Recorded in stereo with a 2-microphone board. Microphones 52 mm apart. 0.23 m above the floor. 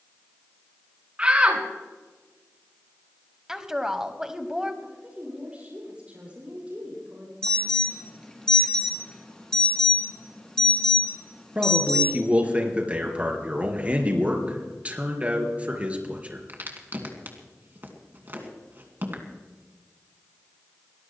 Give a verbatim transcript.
After all, what you bore A pretty mare she has chosen indeed, pulling in. Probably he will think that they are part of your own handiwork, turned out for his pleasure.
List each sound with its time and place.
1.2 s a shout: 25° right (ahead or behind), 2.5 m
3.5 s a woman speaking: 10° right (ahead or behind), 1.4 m
4.8 s a woman speaking: 25° right (ahead or behind), 8 m
7.4 s an alarm: 15° left (ahead or behind), 3 m
11.6 s a man speaking: 25° right (ahead or behind), 3.5 m
16.5 s a crack: 40° right (ahead or behind), 2.5 m